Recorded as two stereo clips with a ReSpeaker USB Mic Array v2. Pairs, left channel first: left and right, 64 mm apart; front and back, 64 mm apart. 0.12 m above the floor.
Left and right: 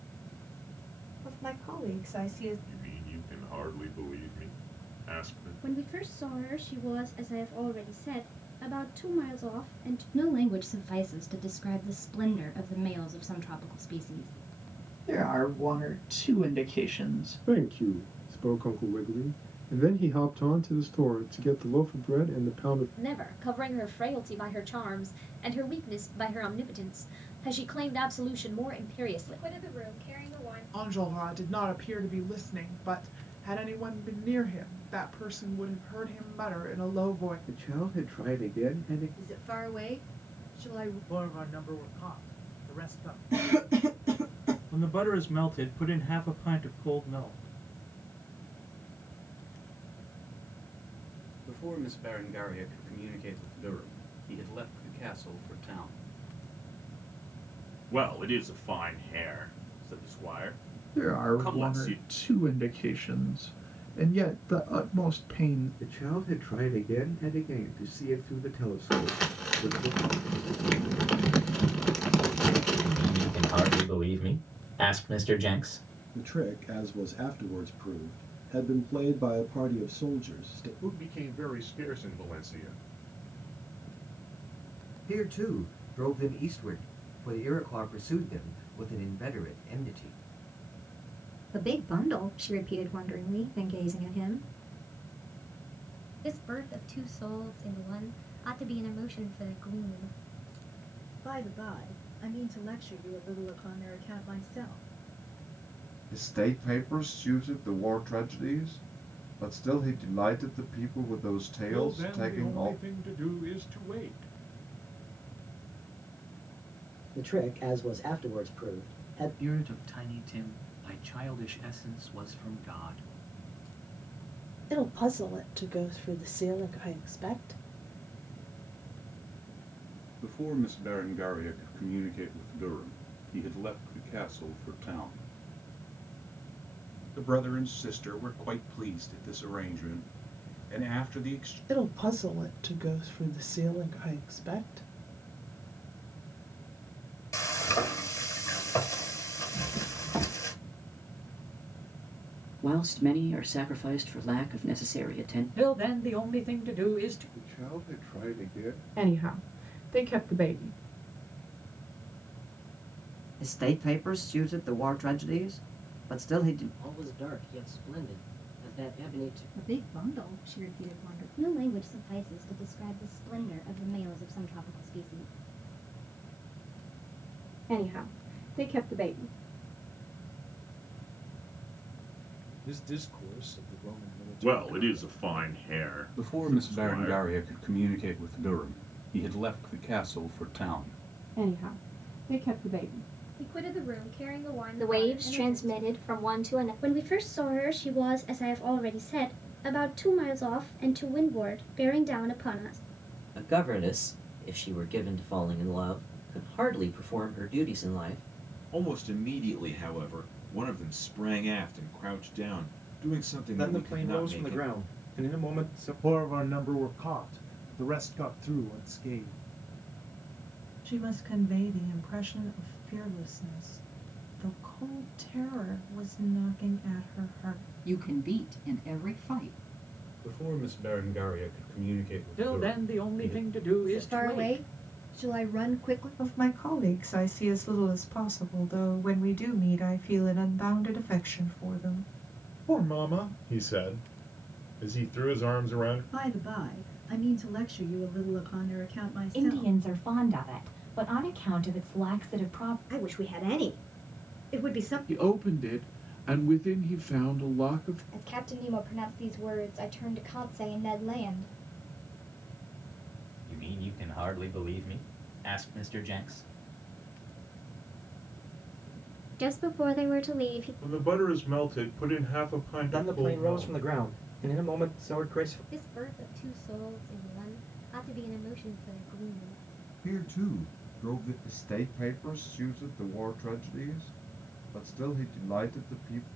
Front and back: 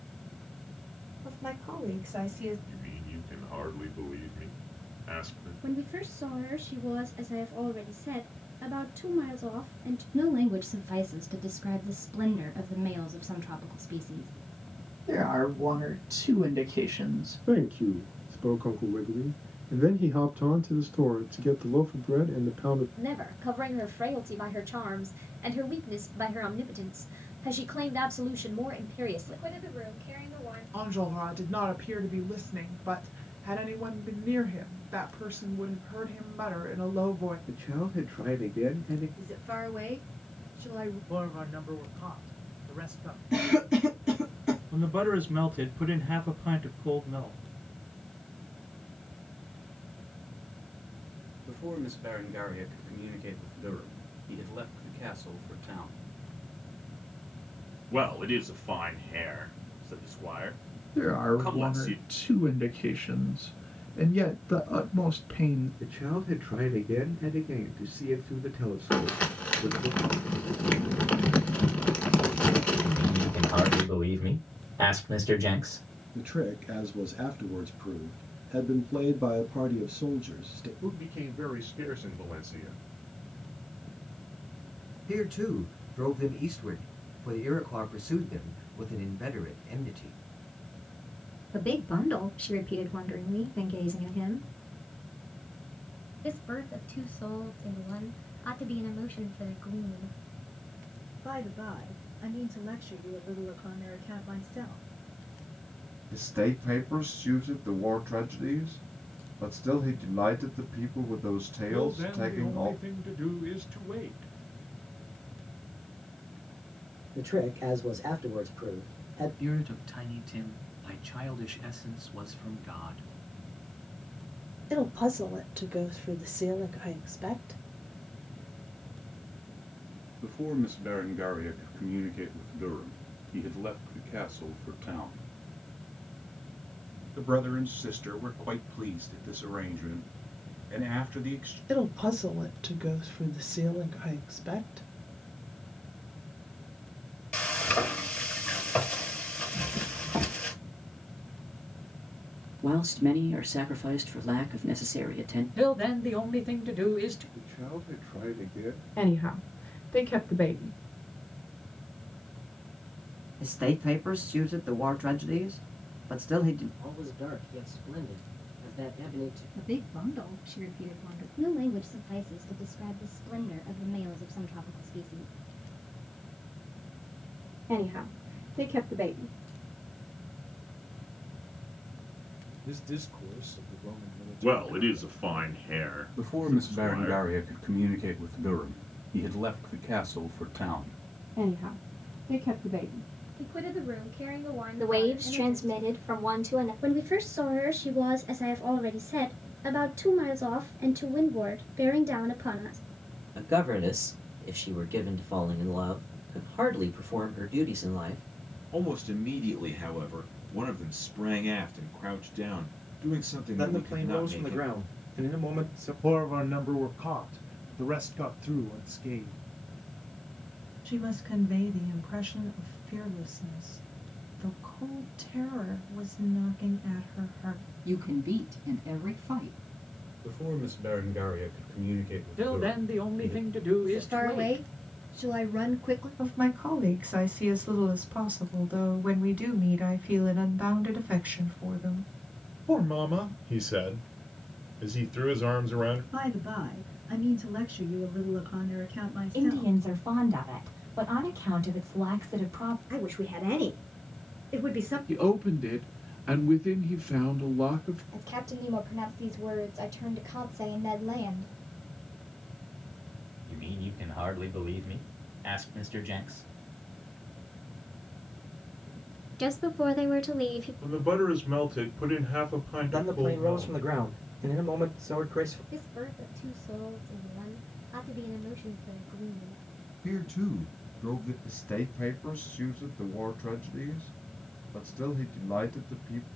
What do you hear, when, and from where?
1.2 s a woman speaking: 160° right, 3 m; by 2.6 s 140° right, 3 m
2.7 s a man speaking: 115° right, 1.8 m
5.6 s a woman speaking: 150° right, 1.8 m
10.1 s a woman speaking: 165° left, 1.9 m
15.1 s a man speaking: 175° right, 2.5 m
17.5 s a man speaking: 150° right, 1.4 m
23.0 s a woman speaking: 175° left, 1.4 m
29.3 s a woman speaking: 150° right, 3 m
30.7 s a woman speaking: straight behind, 1.4 m
37.5 s a man speaking: 155° right, 1.5 m
39.2 s a woman speaking: 175° left, 1.8 m
41.1 s a man speaking: 120° left, 1.3 m
43.3 s a cough: 105° right, 1.6 m
44.7 s a man speaking: 135° left, 1.5 m
51.5 s a man speaking: 165° right, 2 m
57.9 s a man speaking: 125° right, 1.9 m
61.0 s a man speaking: 35° left, 1.1 m
65.8 s a man speaking: 130° left, 1.2 m
68.9 s crumpling: 20° left, 0.8 m
72.8 s a man speaking: 165° right, 2.5 m
76.2 s a man speaking: 120° right, 2 m
80.8 s a man speaking: 170° right, 1.8 m
85.1 s a man speaking: 110° left, 1.8 m
91.5 s a woman speaking: 30° right, 1.2 m
96.2 s a woman speaking: 5° right, 1.1 m
101.2 s a woman speaking: 175° right, 2.0 m
106.1 s a man speaking: 155° left, 1.6 m
111.7 s a man speaking: 125° right, 1.3 m
117.2 s a man speaking: 155° right, 2.5 m
119.4 s a man speaking: 115° right, 1.1 m
124.7 s a woman speaking: 135° right, 1.9 m
130.2 s a man speaking: 125° right, 1.8 m
137.2 s a man speaking: 150° left, 1.5 m
141.7 s a woman speaking: 115° right, 1.4 m
147.3 s frying: 70° left, 0.8 m
149.5 s a drawer: 175° right, 1.8 m
152.6 s a man speaking: 150° right, 1.8 m
155.6 s a man speaking: 95° right, 1.5 m
157.3 s a man speaking: 150° right, 2 m
159.0 s a woman speaking: 50° right, 1.3 m
163.4 s a man speaking: straight behind, 1.2 m
166.8 s a man speaking: 155° right, 2.5 m
169.6 s a woman speaking: 115° right, 1.9 m
171.4 s a woman speaking: 155° right, 1.6 m
177.7 s a woman speaking: 155° right, 2.0 m
182.7 s a man speaking: 175° right, 1.9 m
184.4 s a man speaking: 145° right, 1.2 m
186.2 s a man speaking: 175° right, 3 m
191.4 s a woman speaking: 135° right, 2.5 m
193.4 s a woman speaking: straight behind, 2 m
194.8 s a woman speaking: 165° right, 2 m
196.8 s a woman speaking: straight behind, 1.7 m
203.3 s a man speaking: 150° right, 2.5 m
208.7 s a man speaking: 130° right, 2.5 m
213.6 s a man speaking: 150° right, 2.5 m
216.0 s a man speaking: 125° right, 1.8 m
220.8 s a woman speaking: 130° right, 1.6 m
227.8 s a woman speaking: 175° right, 2.5 m
230.2 s a man speaking: 150° right, 3 m
232.4 s a man speaking: 135° left, 1.2 m
233.8 s a woman speaking: 130° right, 2.5 m
236.2 s a woman speaking: 125° left, 1.3 m
242.7 s a man speaking: 100° left, 1.2 m
246.1 s a woman speaking: 170° right, 1.4 m
249.3 s a woman speaking: 155° right, 3 m
252.9 s a woman speaking: straight behind, 1.8 m
255.1 s a woman speaking: 145° right, 1.7 m
258.1 s a woman speaking: 165° right, 2.5 m
263.5 s a man speaking: 140° right, 2.5 m
269.4 s a woman speaking: 80° right, 1.1 m
270.8 s a man speaking: 125° left, 1.6 m
272.9 s a man speaking: 170° right, 1.9 m
275.7 s a woman speaking: 175° right, 2.5 m
280.0 s a man speaking: 85° left, 1.8 m
281.4 s a man speaking: 55° left, 1.2 m